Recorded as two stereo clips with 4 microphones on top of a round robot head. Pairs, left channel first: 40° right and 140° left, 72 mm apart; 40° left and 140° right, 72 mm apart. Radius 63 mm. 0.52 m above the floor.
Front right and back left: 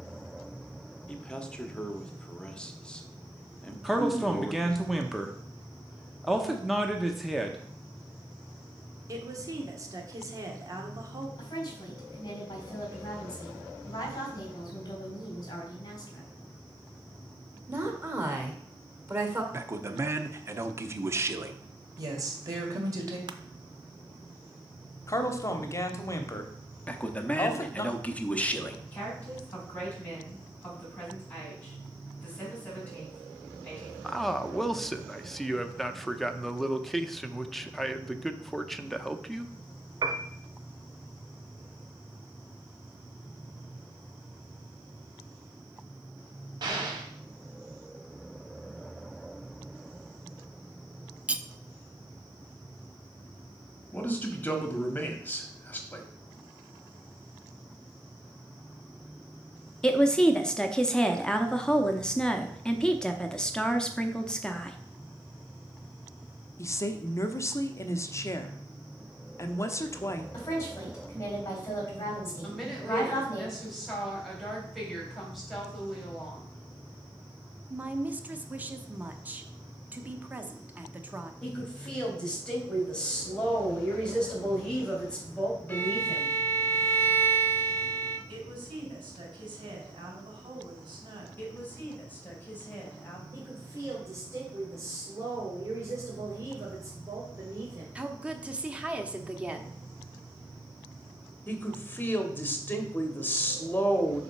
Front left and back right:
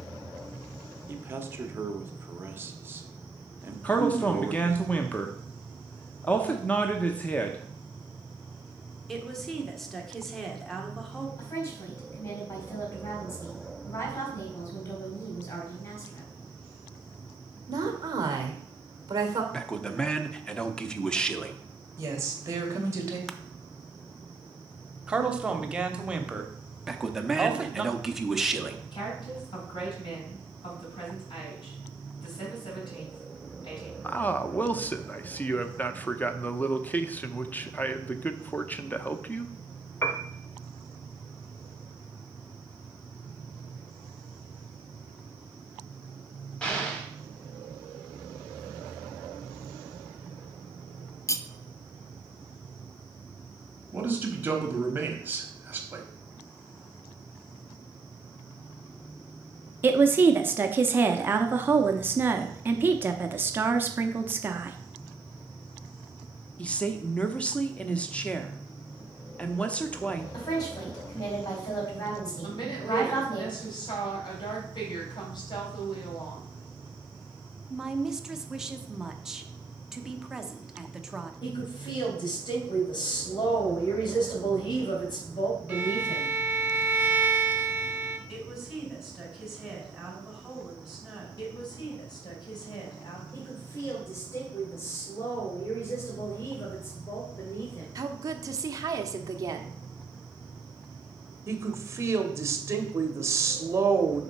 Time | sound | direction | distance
1.1 | a man speaking | 110° right | 1.1 m
3.8 | a man speaking | 50° left | 0.9 m
9.1 | a woman speaking | 125° left | 1.8 m
11.4 | a woman speaking | 5° right | 4 m
17.7 | a woman speaking | 165° right | 2.0 m
19.5 | a man speaking | 115° left | 0.9 m
22.0 | a woman speaking | 175° left | 2.5 m
23.3 | crushing | 125° left | 0.6 m
25.1 | a man speaking | 70° right | 1.2 m
26.9 | a man speaking | 65° right | 1.0 m
28.9 | a woman speaking | 30° left | 4 m
34.0 | a man speaking | 40° left | 0.7 m
40.0 | a piano | 100° left | 0.7 m
46.6 | an explosion | 120° left | 2.5 m
51.3 | cutlery clinking | 70° left | 0.6 m
53.9 | a man speaking | 95° right | 1.4 m
59.8 | a woman speaking | 110° right | 0.8 m
66.6 | a woman speaking | 25° right | 1.0 m
70.3 | a woman speaking | 10° left | 3.5 m
72.4 | a woman speaking | 50° left | 4 m
77.7 | a woman speaking | 150° left | 1.0 m
81.4 | a woman speaking | 35° left | 3 m
85.7 | a violin | 85° right | 1.2 m
88.3 | a woman speaking | 135° left | 4 m
91.4 | a woman speaking | 20° left | 2.5 m
93.3 | a woman speaking | 90° left | 2 m
98.0 | a woman speaking | 155° right | 1.1 m
101.5 | a woman speaking | 100° right | 1.0 m